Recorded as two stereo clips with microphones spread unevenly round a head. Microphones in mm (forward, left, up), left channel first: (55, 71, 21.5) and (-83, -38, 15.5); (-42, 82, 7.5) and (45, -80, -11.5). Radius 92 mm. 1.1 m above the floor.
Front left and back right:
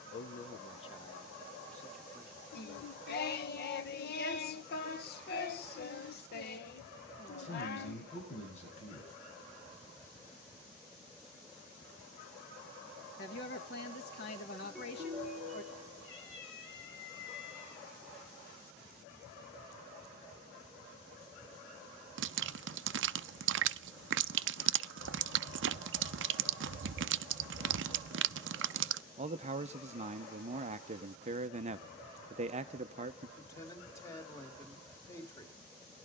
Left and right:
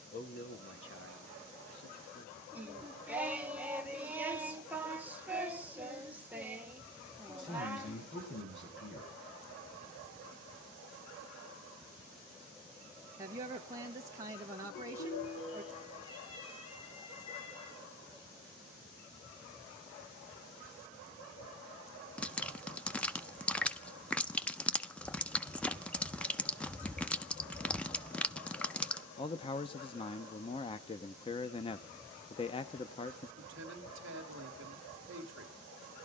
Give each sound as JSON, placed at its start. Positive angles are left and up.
{"t": 0.1, "sound": "a man speaking", "azimuth_deg": 70, "distance_m": 1.7}
{"t": 2.5, "sound": "singing", "azimuth_deg": 15, "distance_m": 1.1}
{"t": 7.4, "sound": "a man speaking", "azimuth_deg": 90, "distance_m": 7.5}
{"t": 13.2, "sound": "a woman speaking", "azimuth_deg": 10, "distance_m": 1.5}
{"t": 14.6, "sound": "a ringtone", "azimuth_deg": 125, "distance_m": 7.0}
{"t": 16.0, "sound": "a cat meowing", "azimuth_deg": 55, "distance_m": 5.0}
{"t": 22.2, "sound": "dripping", "azimuth_deg": -155, "distance_m": 0.5}
{"t": 29.2, "sound": "a man speaking", "azimuth_deg": 180, "distance_m": 0.6}
{"t": 33.4, "sound": "a man speaking", "azimuth_deg": -35, "distance_m": 1.6}